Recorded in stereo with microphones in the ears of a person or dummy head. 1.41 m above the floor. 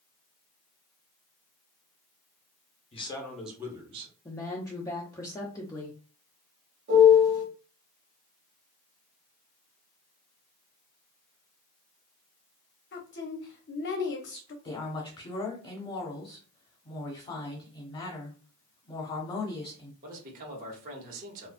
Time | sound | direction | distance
2.9 | a man speaking | 35° left (ahead or behind) | 0.8 m
4.2 | a woman speaking | 20° left (ahead or behind) | 0.5 m
6.9 | a piano | 55° right (ahead or behind) | 1.5 m
12.9 | a woman speaking | 45° left (ahead or behind) | 0.6 m
14.7 | a woman speaking | 15° left (ahead or behind) | 0.9 m
20.0 | a man speaking | 45° right (ahead or behind) | 1.2 m